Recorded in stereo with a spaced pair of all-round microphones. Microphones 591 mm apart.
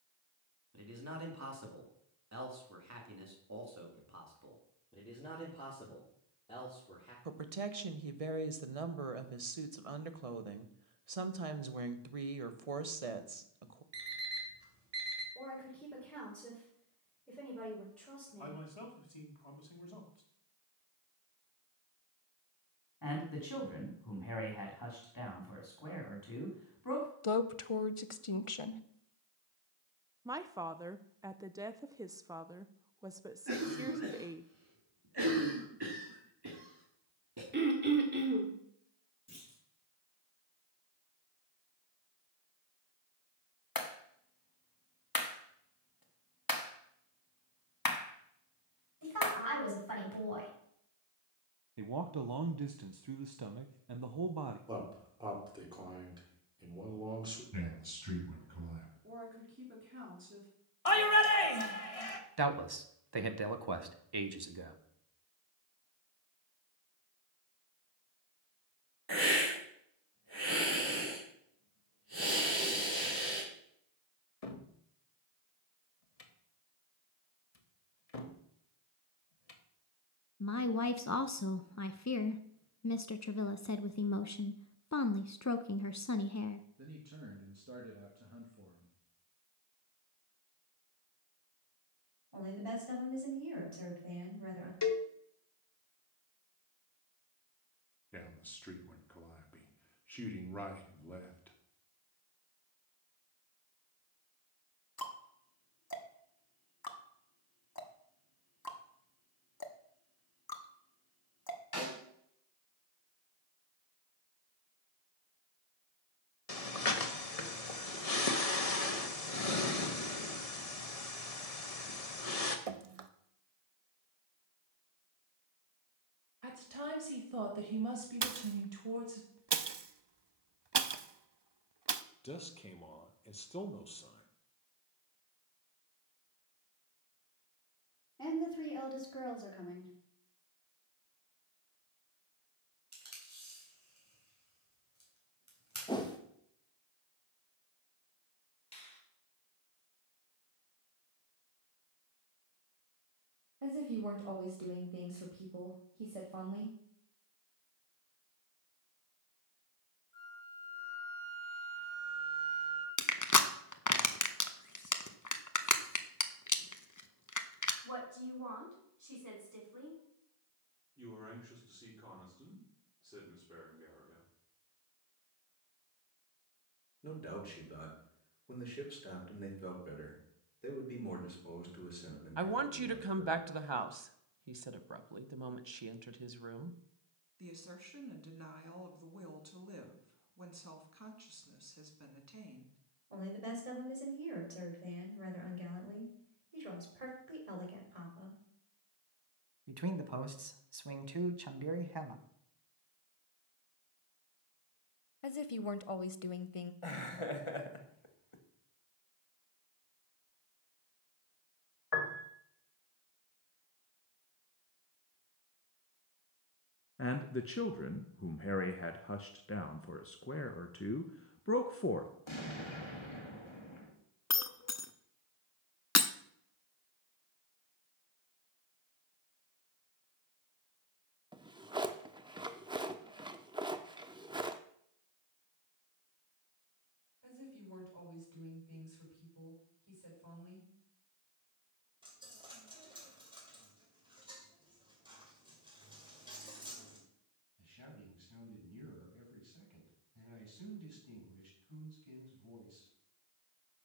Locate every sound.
0.7 s a man speaking: 25° right (ahead or behind), 2.5 m
4.9 s a man speaking: 10° left (ahead or behind), 3 m
7.2 s a woman speaking: 70° right (ahead or behind), 1.1 m
13.9 s an alarm clock: 80° right, 2.5 m
15.3 s a woman speaking: centre (ahead or behind), 4 m
18.4 s a man speaking: 50° left (ahead or behind), 1.8 m
23.0 s a man speaking: 35° left (ahead or behind), 3 m
27.2 s a woman speaking: 60° left (ahead or behind), 0.8 m
30.2 s a woman speaking: 5° right (ahead or behind), 0.6 m
33.5 s a cough: 40° right (ahead or behind), 2.5 m
37.5 s throat clearing: 15° right (ahead or behind), 2 m
39.3 s a clunk: 15° left (ahead or behind), 5.5 m
43.8 s a clap: 35° left (ahead or behind), 1.3 m
49.0 s a woman speaking: 35° right (ahead or behind), 6 m
51.8 s a man speaking: 45° right (ahead or behind), 0.7 m
54.7 s a man speaking: 5° right (ahead or behind), 3.5 m
57.5 s a man speaking: 45° right (ahead or behind), 7 m
59.0 s a woman speaking: 20° right (ahead or behind), 3 m
60.9 s a shout: 70° left (ahead or behind), 1.8 m
62.4 s a man speaking: 40° right (ahead or behind), 1.1 m
69.1 s a hiss: 40° right (ahead or behind), 4 m
74.4 s a cupboard door: 75° left (ahead or behind), 1.1 m
80.4 s a woman speaking: 30° left (ahead or behind), 0.5 m
86.8 s a man speaking: 25° right (ahead or behind), 1.8 m
92.3 s a woman speaking: 40° right (ahead or behind), 5 m
94.8 s a cowbell: 45° left (ahead or behind), 1.1 m
98.1 s a man speaking: 5° left (ahead or behind), 2.5 m
105.0 s ticking: 35° left (ahead or behind), 1.3 m
111.7 s a snare drum: 30° left (ahead or behind), 4 m
116.5 s breathing: 75° left (ahead or behind), 1.2 m
122.7 s dripping: 75° right (ahead or behind), 0.9 m
126.4 s a woman speaking: 70° right (ahead or behind), 1.8 m
128.2 s a pop: 45° right (ahead or behind), 0.6 m
132.2 s a man speaking: 10° left (ahead or behind), 1.2 m
138.2 s a woman speaking: 5° left (ahead or behind), 4 m
142.9 s tape being pulled: 25° right (ahead or behind), 4 m
145.9 s a whoosh: 5° left (ahead or behind), 1.3 m
148.7 s a finger snap: 10° left (ahead or behind), 4.5 m
153.6 s a woman speaking: 65° right (ahead or behind), 1.8 m
160.1 s a flute: 50° right (ahead or behind), 6.5 m
163.0 s crushing: 30° left (ahead or behind), 0.8 m
167.8 s a woman speaking: 30° right (ahead or behind), 5 m
171.0 s a man speaking: 5° right (ahead or behind), 4 m
177.0 s a man speaking: 15° left (ahead or behind), 4 m
182.4 s a woman speaking: 45° right (ahead or behind), 0.9 m
187.4 s a woman speaking: 25° right (ahead or behind), 2 m
193.1 s a woman speaking: 80° right, 3.5 m
199.7 s a man speaking: 40° right (ahead or behind), 1.1 m
205.2 s a woman speaking: 60° left (ahead or behind), 0.8 m
206.8 s laughter: 55° left (ahead or behind), 1.5 m
211.9 s a piano: 75° left (ahead or behind), 1.4 m
217.0 s a man speaking: 25° left (ahead or behind), 0.7 m
222.3 s an explosion: 50° left (ahead or behind), 1.9 m
224.3 s breaking glass: 30° left (ahead or behind), 0.6 m
225.9 s breaking glass: 30° left (ahead or behind), 0.5 m
231.3 s a drawer: 10° right (ahead or behind), 0.7 m
237.2 s a woman speaking: 40° right (ahead or behind), 6 m
242.0 s a dropped coin: 10° right (ahead or behind), 2.5 m
247.6 s a man speaking: 40° right (ahead or behind), 6.5 m